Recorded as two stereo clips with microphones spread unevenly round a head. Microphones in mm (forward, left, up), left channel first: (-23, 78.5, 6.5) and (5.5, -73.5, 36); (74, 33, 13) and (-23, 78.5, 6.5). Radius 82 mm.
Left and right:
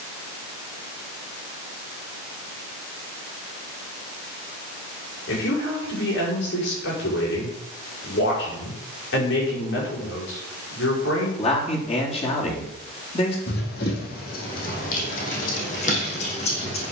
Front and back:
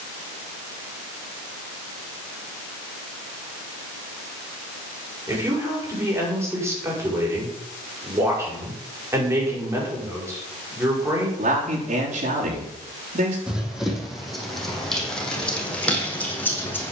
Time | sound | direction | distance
5.3 | a woman speaking | 90° left | 6 m
11.4 | a man speaking | 155° left | 3.5 m
13.5 | running footsteps | 70° left | 4 m